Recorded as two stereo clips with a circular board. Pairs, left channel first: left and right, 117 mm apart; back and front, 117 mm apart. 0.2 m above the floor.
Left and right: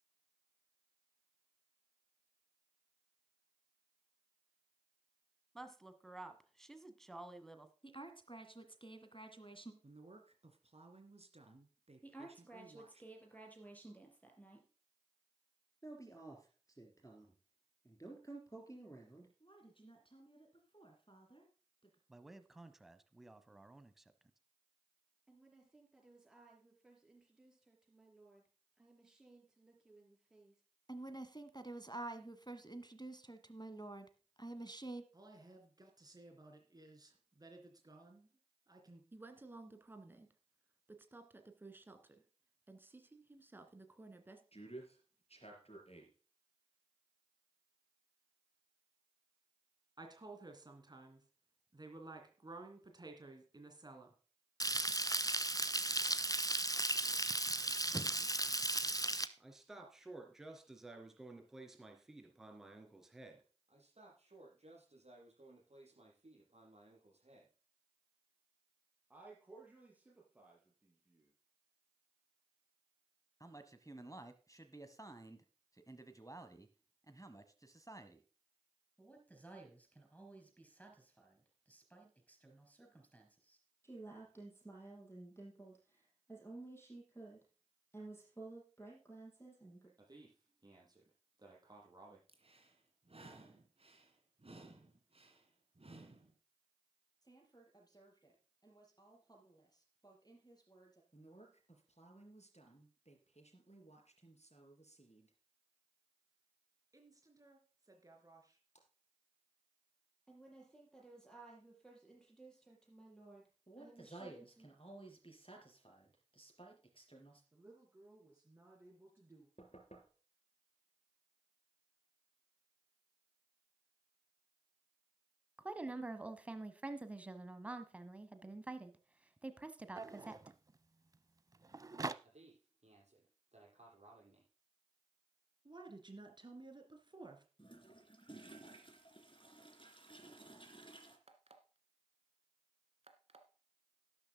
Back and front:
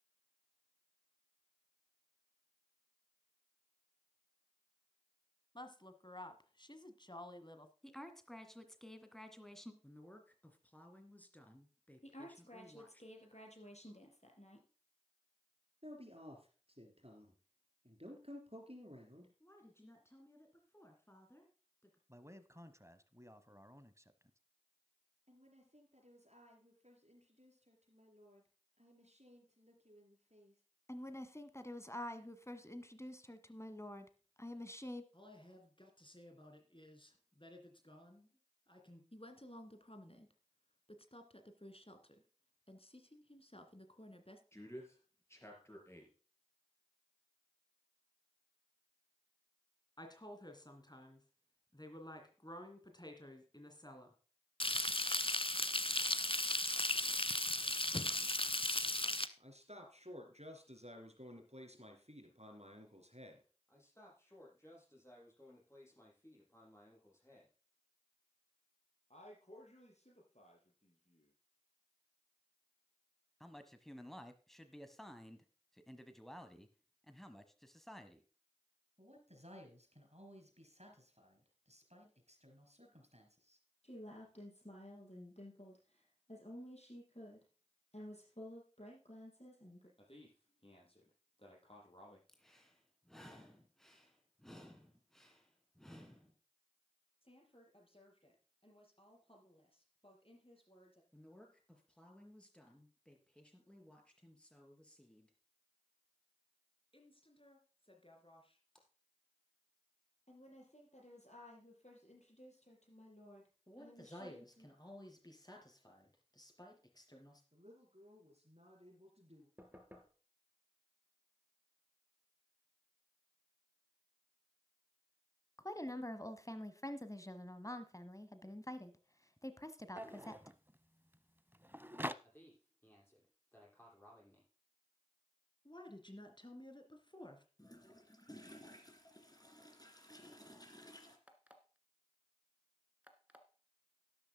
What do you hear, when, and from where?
5.5 s a woman speaking: 175° left, 1.3 m
7.8 s a woman speaking: 95° left, 1.9 m
9.8 s a woman speaking: 105° right, 3 m
12.0 s a woman speaking: 165° left, 4.5 m
15.8 s a man speaking: 30° left, 3.5 m
19.4 s a woman speaking: 115° left, 2.5 m
22.1 s a man speaking: 5° right, 1.0 m
25.3 s a woman speaking: 5° right, 5 m
30.9 s a woman speaking: 125° left, 1.4 m
35.1 s a man speaking: 145° right, 3.5 m
39.1 s a woman speaking: 160° right, 2 m
44.5 s a man speaking: 115° left, 5 m
50.0 s a woman speaking: 135° right, 2.5 m
54.6 s frying: 145° left, 0.7 m
59.4 s a man speaking: 5° right, 3 m
63.7 s a man speaking: 115° right, 7.5 m
69.1 s a man speaking: 165° right, 5.5 m
73.4 s a man speaking: 95° left, 1.2 m
79.0 s a man speaking: 10° left, 4.5 m
83.8 s a woman speaking: 160° left, 6 m
90.0 s a man speaking: 145° right, 7.5 m
92.3 s breathing: 95° right, 3 m
97.2 s a woman speaking: 145° left, 5 m
101.1 s a woman speaking: 100° left, 4 m
106.9 s a woman speaking: 150° right, 4 m
108.8 s a splash: 95° left, 3.5 m
110.3 s a woman speaking: 175° left, 7 m
113.7 s a man speaking: 125° left, 5 m
117.5 s a woman speaking: 20° right, 4 m
119.6 s knocking: 75° left, 3 m
125.6 s a woman speaking: 160° right, 1.1 m
130.0 s a drawer: 60° right, 0.5 m
132.2 s a man speaking: 110° right, 9 m
135.7 s a woman speaking: 135° right, 2.5 m
137.6 s a toilet flushing: 125° left, 2 m
141.3 s an alarm clock: 75° right, 1.7 m